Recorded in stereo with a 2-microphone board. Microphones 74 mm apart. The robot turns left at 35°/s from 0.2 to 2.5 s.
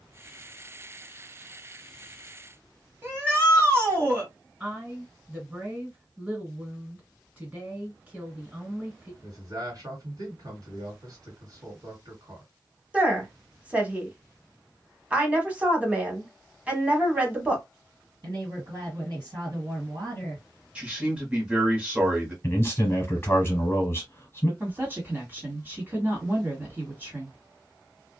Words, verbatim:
No! I, the brave little wound, today kill the only people. Missus Ashe often did come to the office to consult Doctor Carr. Sir, said he, I never saw the man and never read the book. And they were glad when they saw the warm water. She seemed to be very sorry that... An instant after Tarzan arose, Smith... From such a connection, she could not wonder that he would shrink.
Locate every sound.
3.0 s a shout: 30° right (ahead or behind), 1.4 m
4.6 s a woman speaking: 20° right (ahead or behind), 1.6 m
9.2 s a man speaking: 50° right (ahead or behind), 1.9 m
12.9 s a woman speaking: 15° right (ahead or behind), 1.1 m
18.2 s a woman speaking: 55° right (ahead or behind), 2 m
20.8 s a man speaking: 15° right (ahead or behind), 1.4 m
22.4 s a man speaking: 30° left (ahead or behind), 1.1 m
24.6 s a woman speaking: 25° right (ahead or behind), 1.7 m